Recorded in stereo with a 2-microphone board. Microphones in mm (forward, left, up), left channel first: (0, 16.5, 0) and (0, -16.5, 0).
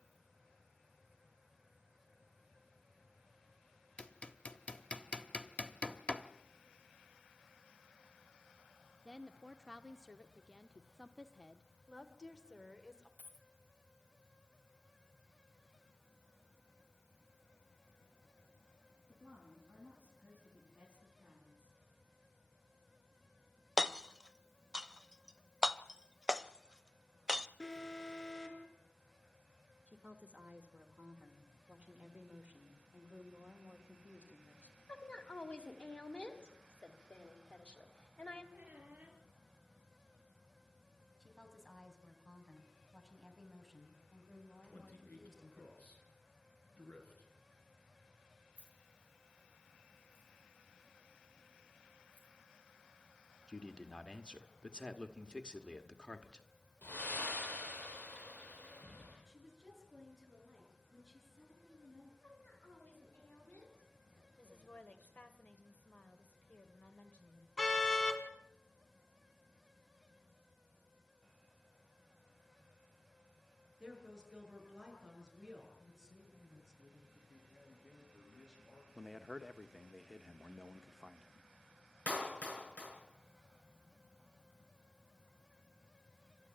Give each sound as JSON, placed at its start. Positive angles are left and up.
{"t": 4.0, "sound": "hammering", "side_deg": 40, "distance_m": 1.2}
{"t": 9.1, "sound": "a woman speaking", "side_deg": -15, "distance_m": 0.7}
{"t": 11.9, "sound": "a woman speaking", "side_deg": -15, "distance_m": 1.9}
{"t": 13.2, "sound": "a dropped coin", "side_deg": -60, "distance_m": 1.3}
{"t": 19.1, "sound": "a woman speaking", "side_deg": -50, "distance_m": 5.5}
{"t": 23.8, "sound": "hammering", "side_deg": -20, "distance_m": 0.6}
{"t": 27.6, "sound": "an alarm", "side_deg": 15, "distance_m": 4.0}
{"t": 29.9, "sound": "a woman speaking", "side_deg": -45, "distance_m": 1.8}
{"t": 34.9, "sound": "a woman speaking", "side_deg": 55, "distance_m": 1.9}
{"t": 38.5, "sound": "a squeak", "side_deg": -55, "distance_m": 4.0}
{"t": 41.2, "sound": "a woman speaking", "side_deg": 0, "distance_m": 4.0}
{"t": 44.6, "sound": "a man speaking", "side_deg": 55, "distance_m": 6.5}
{"t": 48.6, "sound": "keys jangling", "side_deg": 60, "distance_m": 6.0}
{"t": 53.5, "sound": "a man speaking", "side_deg": 30, "distance_m": 1.5}
{"t": 56.8, "sound": "breathing", "side_deg": 80, "distance_m": 7.5}
{"t": 59.3, "sound": "a woman speaking", "side_deg": 5, "distance_m": 7.0}
{"t": 62.2, "sound": "a woman speaking", "side_deg": 65, "distance_m": 6.0}
{"t": 64.4, "sound": "a woman speaking", "side_deg": 50, "distance_m": 1.9}
{"t": 67.6, "sound": "a car horn", "side_deg": 25, "distance_m": 2.5}
{"t": 73.8, "sound": "a woman speaking", "side_deg": -15, "distance_m": 8.0}
{"t": 75.8, "sound": "a man speaking", "side_deg": 15, "distance_m": 4.0}
{"t": 77.3, "sound": "a man speaking", "side_deg": 25, "distance_m": 8.5}
{"t": 79.0, "sound": "a man speaking", "side_deg": 0, "distance_m": 0.8}
{"t": 82.1, "sound": "a clap", "side_deg": 50, "distance_m": 6.0}